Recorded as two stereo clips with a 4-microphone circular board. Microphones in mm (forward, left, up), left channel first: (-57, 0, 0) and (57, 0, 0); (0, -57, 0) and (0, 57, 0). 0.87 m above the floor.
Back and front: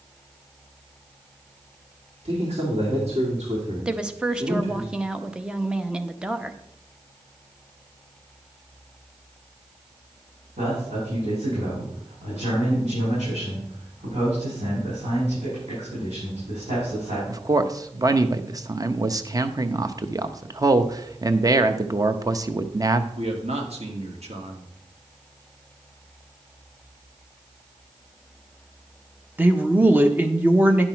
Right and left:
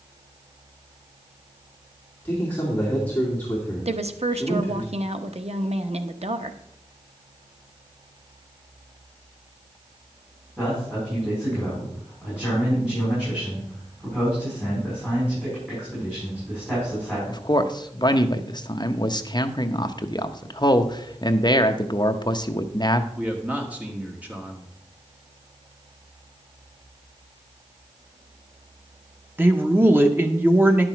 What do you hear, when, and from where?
2.2 s a man speaking: 15° right, 2.5 m
3.9 s a woman speaking: 80° left, 0.7 m
10.6 s a man speaking: 10° left, 6 m
17.3 s a man speaking: 50° right, 0.7 m
23.1 s a man speaking: 15° left, 1.6 m
29.4 s a man speaking: 45° left, 0.8 m